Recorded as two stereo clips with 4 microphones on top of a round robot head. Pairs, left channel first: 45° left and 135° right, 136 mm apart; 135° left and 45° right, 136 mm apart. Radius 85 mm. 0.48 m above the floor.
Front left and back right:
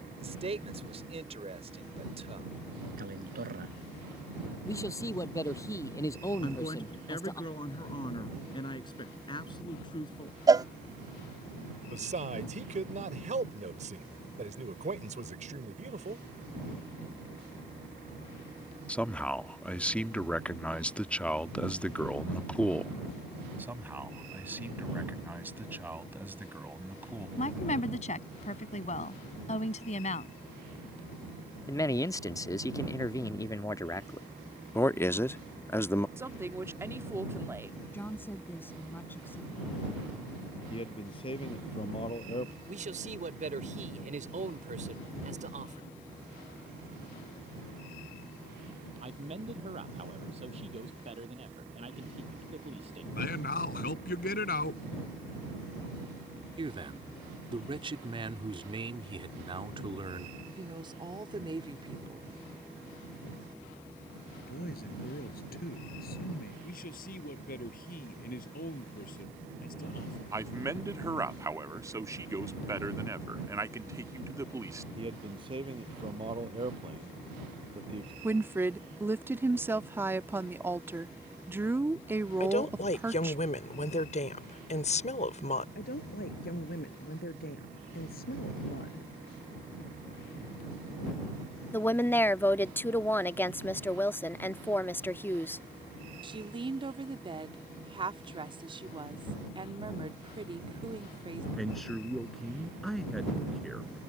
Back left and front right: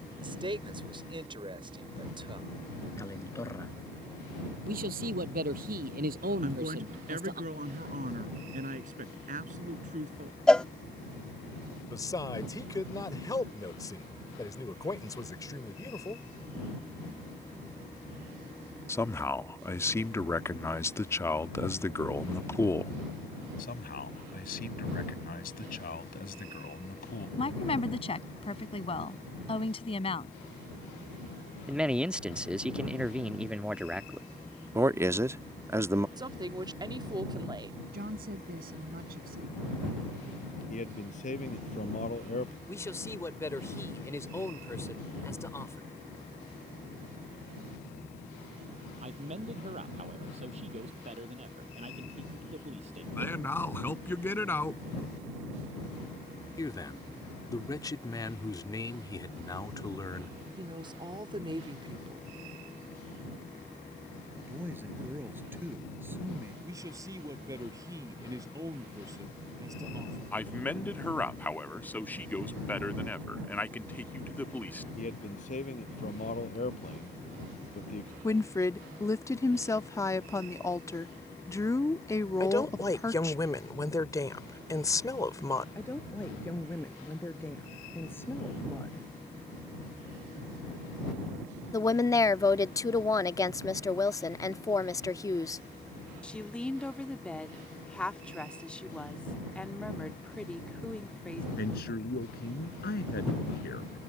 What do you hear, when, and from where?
0.2 s a man speaking: 95° right
3.0 s a man speaking: 155° right
4.7 s a man speaking: 25° right
6.4 s a woman speaking: 15° right
10.5 s a cowbell: 145° right
11.9 s a man speaking: 165° right
18.9 s a man speaking: 110° left
23.6 s a man speaking: 150° left
27.4 s a woman speaking: 85° left
31.7 s a man speaking: 25° left
34.8 s a man speaking: 5° right
36.2 s a woman speaking: 75° right
37.9 s a woman speaking: 30° right
40.7 s a man speaking: 100° left
42.7 s a man speaking: 155° right
49.0 s a man speaking: 90° right
53.1 s a man speaking: 60° left
56.6 s a man speaking: 170° right
60.6 s a woman speaking: 90° right
64.4 s a man speaking: 30° left
66.6 s a man speaking: 20° left
70.3 s a man speaking: 165° right
75.0 s a man speaking: 170° left
78.2 s a woman speaking: 170° left
82.4 s a woman speaking: 70° left
85.8 s a woman speaking: 60° left
91.7 s a woman speaking: 105° left
96.2 s a woman speaking: 150° right
101.6 s a man speaking: 135° left